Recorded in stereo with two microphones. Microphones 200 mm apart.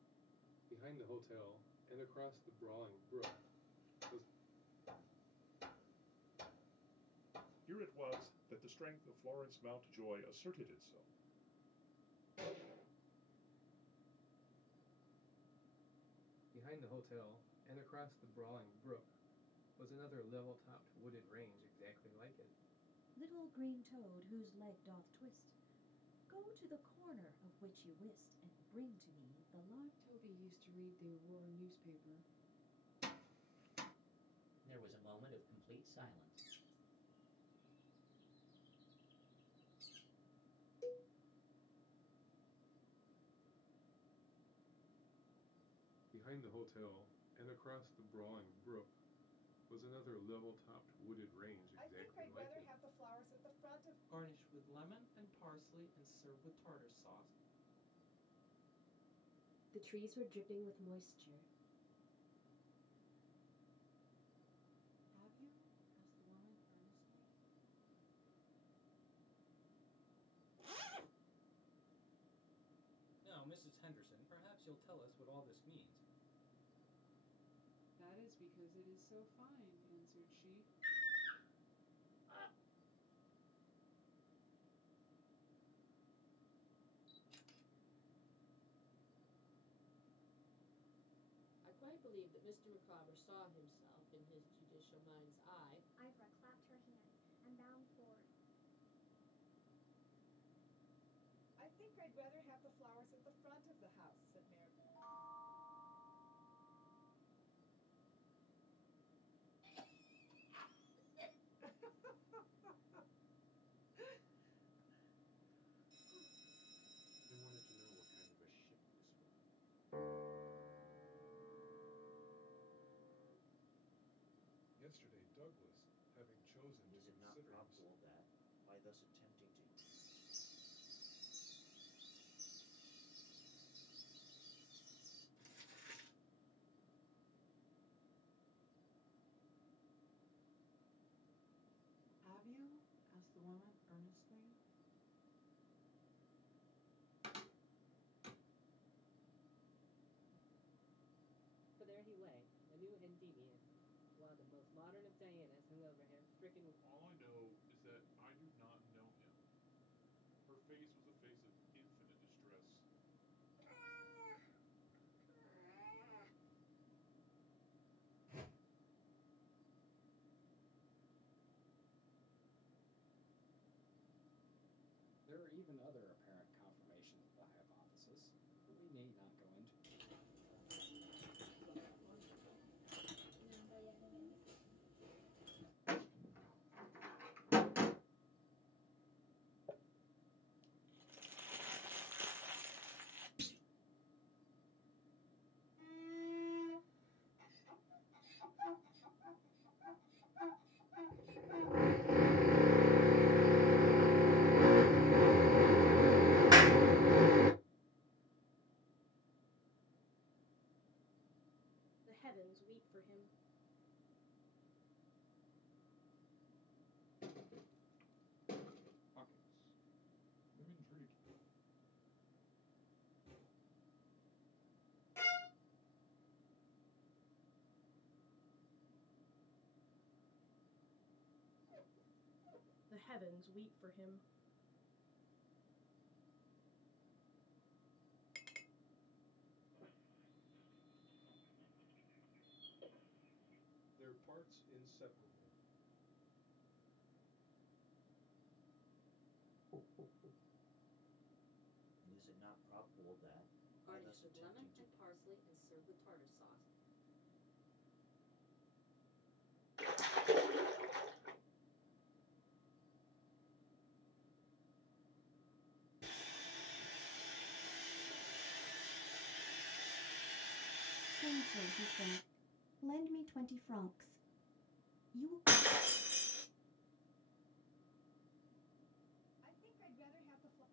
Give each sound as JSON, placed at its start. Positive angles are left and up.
{"t": 0.7, "sound": "a man speaking", "side_deg": -60, "distance_m": 3.0}
{"t": 3.2, "sound": "tapping", "side_deg": -60, "distance_m": 3.5}
{"t": 7.7, "sound": "a man speaking", "side_deg": -45, "distance_m": 1.7}
{"t": 12.4, "sound": "a gunshot", "side_deg": -45, "distance_m": 1.9}
{"t": 16.5, "sound": "a man speaking", "side_deg": -10, "distance_m": 1.4}
{"t": 23.2, "sound": "a woman speaking", "side_deg": -10, "distance_m": 1.2}
{"t": 30.0, "sound": "a woman speaking", "side_deg": -55, "distance_m": 1.9}
{"t": 33.0, "sound": "tapping", "side_deg": -55, "distance_m": 0.7}
{"t": 34.6, "sound": "a man speaking", "side_deg": -35, "distance_m": 2.0}
{"t": 36.4, "sound": "a bird", "side_deg": -55, "distance_m": 3.0}
{"t": 40.8, "sound": "a cowbell", "side_deg": 15, "distance_m": 0.6}
{"t": 46.1, "sound": "a man speaking", "side_deg": 20, "distance_m": 1.1}
{"t": 51.8, "sound": "a woman speaking", "side_deg": 10, "distance_m": 2.0}
{"t": 54.1, "sound": "a woman speaking", "side_deg": 25, "distance_m": 1.7}
{"t": 59.7, "sound": "a woman speaking", "side_deg": -20, "distance_m": 1.3}
{"t": 65.1, "sound": "a woman speaking", "side_deg": -60, "distance_m": 3.0}
{"t": 70.6, "sound": "a zipper", "side_deg": -30, "distance_m": 0.6}
{"t": 73.2, "sound": "a man speaking", "side_deg": 25, "distance_m": 1.3}
{"t": 78.0, "sound": "a woman speaking", "side_deg": -40, "distance_m": 2.5}
{"t": 80.8, "sound": "a scream", "side_deg": -25, "distance_m": 1.4}
{"t": 87.1, "sound": "a camera shutter", "side_deg": 0, "distance_m": 2.0}
{"t": 91.6, "sound": "a woman speaking", "side_deg": 30, "distance_m": 1.2}
{"t": 96.0, "sound": "a woman speaking", "side_deg": 5, "distance_m": 1.8}
{"t": 101.6, "sound": "a woman speaking", "side_deg": -30, "distance_m": 1.4}
{"t": 104.8, "sound": "a chime", "side_deg": -10, "distance_m": 0.7}
{"t": 109.6, "sound": "a cough", "side_deg": -25, "distance_m": 2.5}
{"t": 111.6, "sound": "a giggle", "side_deg": 15, "distance_m": 0.9}
{"t": 115.9, "sound": "a bell", "side_deg": -20, "distance_m": 2.5}
{"t": 117.3, "sound": "a man speaking", "side_deg": -30, "distance_m": 1.3}
{"t": 119.9, "sound": "a piano", "side_deg": -45, "distance_m": 1.2}
{"t": 124.8, "sound": "a man speaking", "side_deg": -5, "distance_m": 2.0}
{"t": 126.8, "sound": "a man speaking", "side_deg": -55, "distance_m": 2.5}
{"t": 129.8, "sound": "a bird", "side_deg": -55, "distance_m": 2.0}
{"t": 135.4, "sound": "crumpling", "side_deg": -75, "distance_m": 3.0}
{"t": 142.2, "sound": "a woman speaking", "side_deg": -10, "distance_m": 2.0}
{"t": 147.2, "sound": "a cupboard door", "side_deg": -30, "distance_m": 0.8}
{"t": 150.3, "sound": "a whoosh", "side_deg": -30, "distance_m": 1.6}
{"t": 151.8, "sound": "a man speaking", "side_deg": -55, "distance_m": 3.0}
{"t": 156.8, "sound": "a man speaking", "side_deg": -45, "distance_m": 2.0}
{"t": 163.6, "sound": "a cat meowing", "side_deg": -70, "distance_m": 3.5}
{"t": 168.3, "sound": "a whoosh", "side_deg": -45, "distance_m": 1.4}
{"t": 175.3, "sound": "a man speaking", "side_deg": -25, "distance_m": 1.9}
{"t": 179.8, "sound": "a clink", "side_deg": -45, "distance_m": 1.9}
{"t": 185.9, "sound": "a door slam", "side_deg": -10, "distance_m": 1.4}
{"t": 189.7, "sound": "crumpling", "side_deg": -10, "distance_m": 0.5}
{"t": 193.4, "sound": "a clunk", "side_deg": -60, "distance_m": 0.5}
{"t": 195.8, "sound": "a shout", "side_deg": -60, "distance_m": 3.0}
{"t": 201.1, "sound": "a drill", "side_deg": -45, "distance_m": 1.1}
{"t": 206.5, "sound": "a clap", "side_deg": -20, "distance_m": 0.9}
{"t": 212.1, "sound": "a woman speaking", "side_deg": -45, "distance_m": 1.7}
{"t": 217.2, "sound": "a thud", "side_deg": 45, "distance_m": 1.0}
{"t": 219.2, "sound": "a man speaking", "side_deg": 20, "distance_m": 1.8}
{"t": 221.2, "sound": "knocking", "side_deg": -30, "distance_m": 1.1}
{"t": 225.2, "sound": "a violin", "side_deg": 15, "distance_m": 0.5}
{"t": 231.6, "sound": "a squeak", "side_deg": -20, "distance_m": 0.9}
{"t": 232.9, "sound": "a woman speaking", "side_deg": -5, "distance_m": 1.1}
{"t": 238.3, "sound": "a clink", "side_deg": 0, "distance_m": 0.8}
{"t": 239.7, "sound": "a squeak", "side_deg": -65, "distance_m": 1.9}
{"t": 244.0, "sound": "a man speaking", "side_deg": -55, "distance_m": 3.5}
{"t": 249.7, "sound": "knocking", "side_deg": -45, "distance_m": 2.5}
{"t": 252.0, "sound": "a man speaking", "side_deg": -65, "distance_m": 3.0}
{"t": 253.8, "sound": "a woman speaking", "side_deg": -65, "distance_m": 3.5}
{"t": 259.8, "sound": "a splash", "side_deg": -60, "distance_m": 1.0}
{"t": 266.0, "sound": "sawing", "side_deg": -60, "distance_m": 3.0}
{"t": 271.2, "sound": "a woman speaking", "side_deg": 15, "distance_m": 1.9}
{"t": 275.5, "sound": "breaking glass", "side_deg": -10, "distance_m": 0.7}
{"t": 279.4, "sound": "a woman speaking", "side_deg": 20, "distance_m": 1.9}